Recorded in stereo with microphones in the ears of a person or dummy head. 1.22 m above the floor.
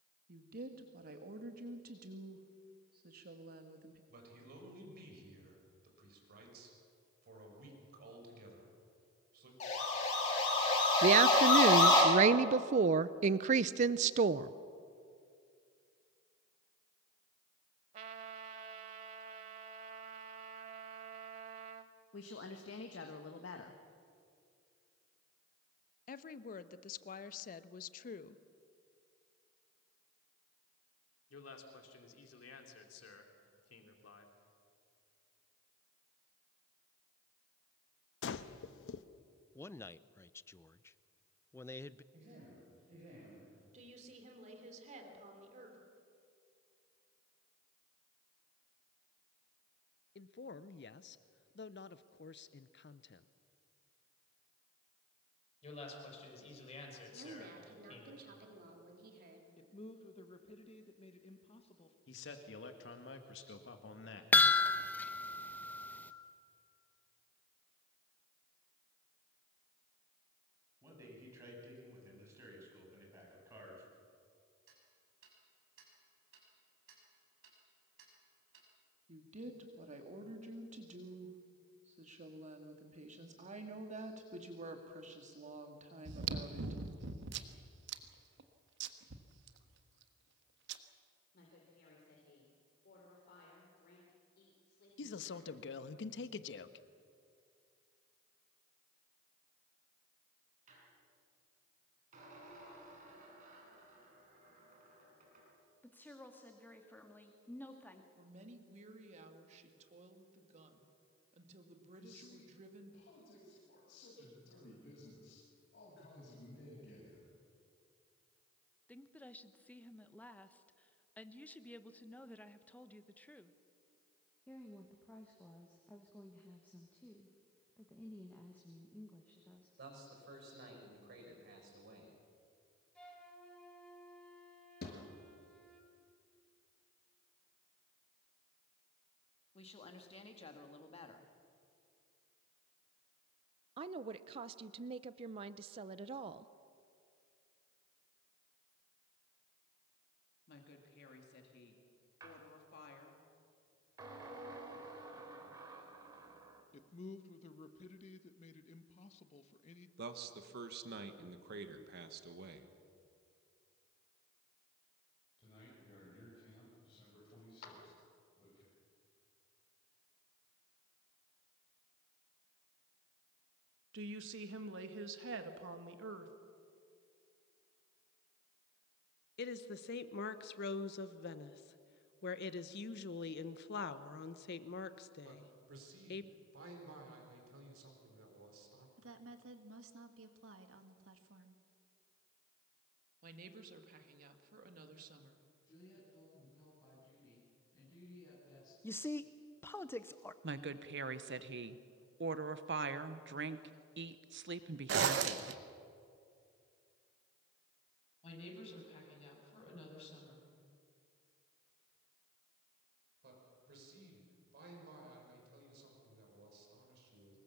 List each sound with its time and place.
0.3 s a woman speaking: 50° right (ahead or behind), 1.8 m
4.1 s a man speaking: 60° right (ahead or behind), 6.5 m
9.6 s a siren: 40° left (ahead or behind), 8.5 m; by 12.0 s 20° left (ahead or behind), 10.5 m
11.0 s a woman speaking: 45° right (ahead or behind), 0.5 m
17.9 s a trumpet: 35° right (ahead or behind), 1.2 m
22.1 s a woman speaking: 70° left (ahead or behind), 1.4 m
26.1 s a woman speaking: 50° left (ahead or behind), 0.9 m
31.3 s a man speaking: 75° left (ahead or behind), 2.5 m
38.2 s breathing: 75° left (ahead or behind), 0.9 m
39.5 s a man speaking: 15° left (ahead or behind), 0.6 m
42.1 s a man speaking: 45° right (ahead or behind), 7.5 m
43.7 s a woman speaking: 45° right (ahead or behind), 3 m
50.1 s a man speaking: 55° left (ahead or behind), 0.7 m
55.6 s a man speaking: 35° left (ahead or behind), 6 m
57.1 s a woman speaking: 60° right (ahead or behind), 3.5 m
59.6 s a man speaking: 30° left (ahead or behind), 1.8 m
62.1 s a man speaking: 60° left (ahead or behind), 2.0 m
64.3 s a chime: 10° left (ahead or behind), 1.0 m
70.8 s a man speaking: 20° right (ahead or behind), 7.5 m
74.7 s ticking: 85° right, 5 m
79.1 s a woman speaking: 40° right (ahead or behind), 2 m
86.0 s chewing: 75° right (ahead or behind), 1.4 m
91.3 s a woman speaking: 60° left (ahead or behind), 3.5 m
95.0 s a man speaking: 70° left (ahead or behind), 1.1 m
100.7 s a squeak: 50° right (ahead or behind), 6.5 m
105.8 s a woman speaking: 10° left (ahead or behind), 2 m
108.2 s a woman speaking: 40° right (ahead or behind), 2 m
112.0 s a man speaking: 60° left (ahead or behind), 7.5 m
118.9 s a woman speaking: 5° left (ahead or behind), 1.1 m
124.5 s a woman speaking: 10° left (ahead or behind), 1.7 m
129.8 s a man speaking: 60° right (ahead or behind), 5.5 m
132.9 s a flute: 5° left (ahead or behind), 4 m
134.8 s a thud: 60° left (ahead or behind), 5 m
139.6 s a woman speaking: 30° left (ahead or behind), 1.9 m
143.8 s a woman speaking: 35° right (ahead or behind), 0.6 m
150.5 s a woman speaking: 65° left (ahead or behind), 2.5 m
152.2 s a squeak: 25° right (ahead or behind), 2.5 m
156.7 s a man speaking: 40° left (ahead or behind), 1.2 m
160.0 s a man speaking: 60° right (ahead or behind), 1.5 m
165.4 s a man speaking: 30° left (ahead or behind), 7.5 m
167.6 s a clap: 60° left (ahead or behind), 3.5 m
173.9 s a woman speaking: 75° right (ahead or behind), 1.9 m
179.4 s a woman speaking: 65° left (ahead or behind), 1.1 m
185.2 s a man speaking: 80° right, 4.5 m
189.0 s a woman speaking: 85° right, 1.9 m
193.2 s a woman speaking: 55° right (ahead or behind), 2 m
195.7 s a woman speaking: 20° left (ahead or behind), 9.5 m
198.8 s a man speaking: 10° left (ahead or behind), 0.7 m
200.4 s a woman speaking: 55° right (ahead or behind), 1.0 m
204.9 s a zipper: 65° right (ahead or behind), 1.1 m
208.2 s a woman speaking: 35° left (ahead or behind), 8 m
213.2 s a man speaking: 65° right (ahead or behind), 6.5 m